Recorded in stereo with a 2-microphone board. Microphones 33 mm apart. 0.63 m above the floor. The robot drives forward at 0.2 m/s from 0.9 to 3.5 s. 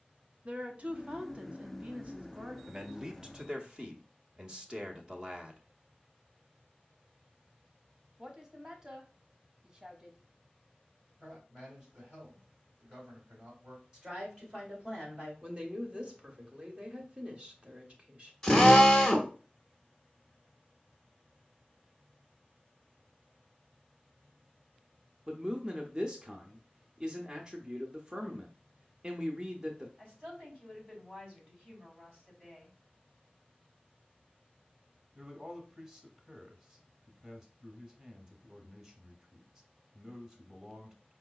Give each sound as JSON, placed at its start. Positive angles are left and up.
{"t": 0.5, "sound": "a woman speaking", "side_deg": -40, "distance_m": 0.8}
{"t": 2.7, "sound": "a man speaking", "side_deg": -25, "distance_m": 0.8}
{"t": 8.2, "sound": "a woman speaking", "side_deg": -20, "distance_m": 0.9}
{"t": 11.2, "sound": "a man speaking", "side_deg": -25, "distance_m": 3.0}
{"t": 13.9, "sound": "a man speaking", "side_deg": -25, "distance_m": 3.0}
{"t": 15.4, "sound": "a woman speaking", "side_deg": -30, "distance_m": 1.1}
{"t": 18.4, "sound": "a drill", "side_deg": 15, "distance_m": 1.1}
{"t": 25.3, "sound": "a man speaking", "side_deg": -25, "distance_m": 0.6}
{"t": 30.0, "sound": "a woman speaking", "side_deg": -35, "distance_m": 3.5}
{"t": 35.1, "sound": "a man speaking", "side_deg": -25, "distance_m": 1.0}